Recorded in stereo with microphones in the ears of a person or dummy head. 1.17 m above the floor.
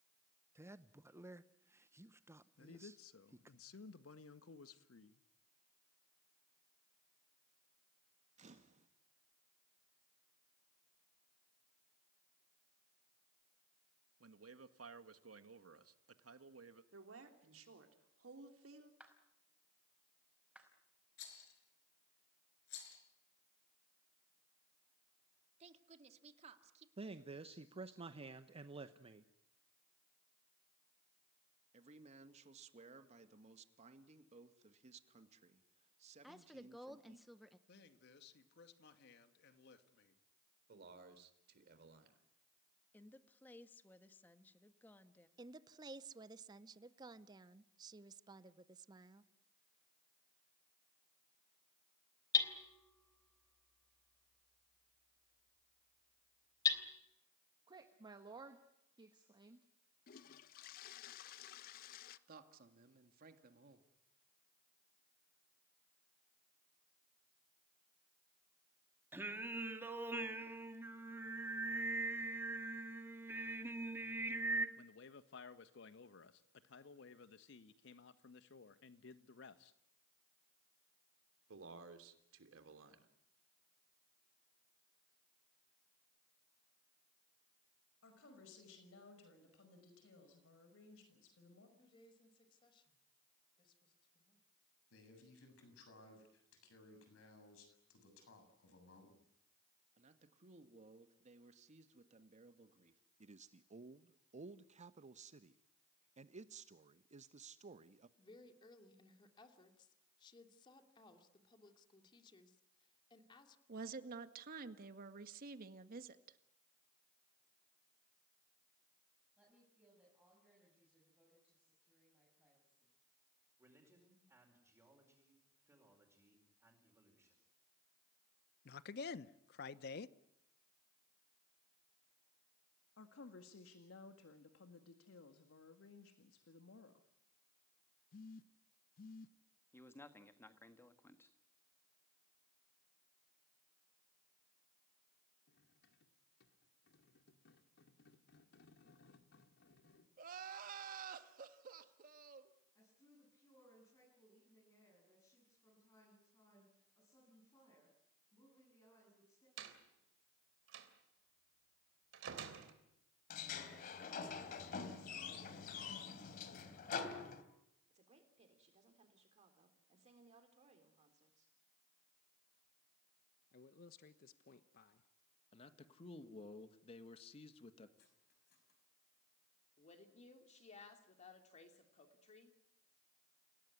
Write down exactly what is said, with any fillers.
Tad Butler, you stopped this. And he did so, he and soon the bunny uncle was free. When the wave of fire was going over us, a tidal wave of... There were, in short, whole field... Thank goodness we cops keep... Saying this, he pressed my hand and left me. Every man shall swear by the most binding oath of his country. As for the gold and silver... Saying this, he pressed my hand and left me. Villars to Evelina. In the place where the sun should have gone down. In the place where the sun should have gone down, she responded with a smile. Quick, my lord, he exclaimed. Docks on them and frank them home. When the wave of fire was going over us, a tidal wave of the sea came out from the shore and did the rest. Villars to Evelina. Our conversation now turned upon the details of our arrangements for the morning. Two days in succession. This was too much. They have even contrived to carry canals to the top of a mountain. And at the cruel woe, they were seized with unbearable grief. It is the old, old capital city, and its story is the story of... Very early in her efforts, she had sought out the public school teachers and asked... Was it not time they were receiving a visit? Let me feel that all your energies are devoted to securing my privacy. Religion and geology, philology, and evolution. Knock again, cried they. Our conversation now turned upon the details of our arrangements for the morrow. He was nothing if not grandiloquent. As through the pure and tranquil evening air there shoots from time to time a sudden fire, moving the eyes with steps. It's a great pity she doesn't come to Chicago and sing in the auditorium concerts. I will illustrate this point by... And at the cruel woe, they were seized with the... Wouldn't you? She asked without a trace of coquetry.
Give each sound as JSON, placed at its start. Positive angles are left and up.
{"t": 0.6, "sound": "a man speaking", "side_deg": -10, "distance_m": 0.8}
{"t": 2.6, "sound": "a man speaking", "side_deg": 80, "distance_m": 1.5}
{"t": 8.4, "sound": "a camera shutter", "side_deg": -35, "distance_m": 1.5}
{"t": 14.2, "sound": "a man speaking", "side_deg": -75, "distance_m": 1.6}
{"t": 16.9, "sound": "a woman speaking", "side_deg": -75, "distance_m": 3.5}
{"t": 19.0, "sound": "a clap", "side_deg": -5, "distance_m": 4.5}
{"t": 21.2, "sound": "a rattle", "side_deg": 75, "distance_m": 4.5}
{"t": 25.6, "sound": "a woman speaking", "side_deg": -40, "distance_m": 2.0}
{"t": 27.0, "sound": "a man speaking", "side_deg": -25, "distance_m": 0.9}
{"t": 31.7, "sound": "a man speaking", "side_deg": -40, "distance_m": 2.0}
{"t": 36.2, "sound": "a woman speaking", "side_deg": 0, "distance_m": 0.8}
{"t": 37.7, "sound": "a man speaking", "side_deg": 60, "distance_m": 2.5}
{"t": 40.7, "sound": "a man speaking", "side_deg": -65, "distance_m": 4.0}
{"t": 42.9, "sound": "a woman speaking", "side_deg": 10, "distance_m": 1.6}
{"t": 45.4, "sound": "a woman speaking", "side_deg": -25, "distance_m": 0.9}
{"t": 52.3, "sound": "hammering", "side_deg": 20, "distance_m": 3.0}
{"t": 57.7, "sound": "a woman speaking", "side_deg": -20, "distance_m": 1.1}
{"t": 60.1, "sound": "a toilet flushing", "side_deg": 50, "distance_m": 1.1}
{"t": 62.3, "sound": "a man speaking", "side_deg": -55, "distance_m": 2.0}
{"t": 69.1, "sound": "singing", "side_deg": -15, "distance_m": 2.0}
{"t": 74.8, "sound": "a man speaking", "side_deg": 65, "distance_m": 1.4}
{"t": 81.5, "sound": "a man speaking", "side_deg": -90, "distance_m": 3.0}
{"t": 88.0, "sound": "a woman speaking", "side_deg": 85, "distance_m": 5.5}
{"t": 91.8, "sound": "a woman speaking", "side_deg": 30, "distance_m": 5.0}
{"t": 94.9, "sound": "a man speaking", "side_deg": 85, "distance_m": 7.5}
{"t": 100.0, "sound": "a man speaking", "side_deg": -45, "distance_m": 2.0}
{"t": 103.2, "sound": "a man speaking", "side_deg": -35, "distance_m": 1.0}
{"t": 108.2, "sound": "a woman speaking", "side_deg": 25, "distance_m": 2.5}
{"t": 113.7, "sound": "a woman speaking", "side_deg": -55, "distance_m": 1.7}
{"t": 119.4, "sound": "a woman speaking", "side_deg": -10, "distance_m": 7.0}
{"t": 123.6, "sound": "a man speaking", "side_deg": -10, "distance_m": 5.0}
{"t": 128.7, "sound": "a man speaking", "side_deg": 55, "distance_m": 0.9}
{"t": 133.0, "sound": "a woman speaking", "side_deg": 80, "distance_m": 1.8}
{"t": 138.1, "sound": "a phone buzzing", "side_deg": 45, "distance_m": 1.0}
{"t": 139.7, "sound": "a man speaking", "side_deg": 15, "distance_m": 1.6}
{"t": 145.5, "sound": "cutlery clinking", "side_deg": 65, "distance_m": 1.8}
{"t": 150.2, "sound": "crying", "side_deg": -55, "distance_m": 1.4}
{"t": 152.8, "sound": "a woman speaking", "side_deg": 20, "distance_m": 9.0}
{"t": 159.6, "sound": "a door slam", "side_deg": -80, "distance_m": 3.0}
{"t": 163.3, "sound": "a sliding door", "side_deg": 50, "distance_m": 3.0}
{"t": 167.9, "sound": "a woman speaking", "side_deg": -30, "distance_m": 3.5}
{"t": 173.5, "sound": "a man speaking", "side_deg": 50, "distance_m": 1.1}
{"t": 175.5, "sound": "a man speaking", "side_deg": 30, "distance_m": 1.7}
{"t": 178.0, "sound": "cutlery clinking", "side_deg": 60, "distance_m": 4.5}
{"t": 179.8, "sound": "a woman speaking", "side_deg": 40, "distance_m": 2.5}